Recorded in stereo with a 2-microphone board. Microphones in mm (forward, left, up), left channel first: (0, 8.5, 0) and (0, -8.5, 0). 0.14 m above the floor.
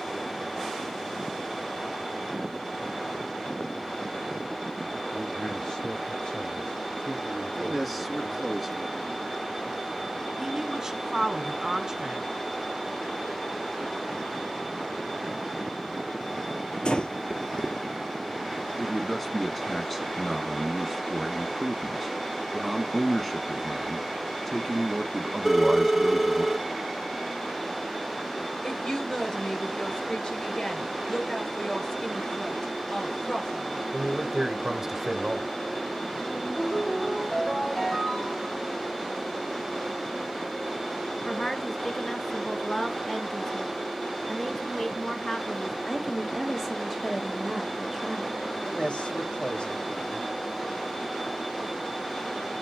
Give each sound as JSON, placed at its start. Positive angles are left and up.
{"t": 5.1, "sound": "a man speaking", "side_deg": 55, "distance_m": 2.5}
{"t": 7.5, "sound": "a man speaking", "side_deg": 5, "distance_m": 1.8}
{"t": 10.4, "sound": "a woman speaking", "side_deg": -25, "distance_m": 1.4}
{"t": 16.9, "sound": "breathing", "side_deg": 75, "distance_m": 0.6}
{"t": 18.8, "sound": "a man speaking", "side_deg": 15, "distance_m": 1.1}
{"t": 25.4, "sound": "a phone ringing", "side_deg": -15, "distance_m": 0.9}
{"t": 28.6, "sound": "a woman speaking", "side_deg": 55, "distance_m": 2.5}
{"t": 33.9, "sound": "a man speaking", "side_deg": -25, "distance_m": 1.5}
{"t": 36.3, "sound": "a ringtone", "side_deg": 40, "distance_m": 3.0}
{"t": 41.2, "sound": "a woman speaking", "side_deg": 40, "distance_m": 1.8}
{"t": 45.9, "sound": "a woman speaking", "side_deg": 10, "distance_m": 3.0}
{"t": 48.6, "sound": "a man speaking", "side_deg": 75, "distance_m": 6.5}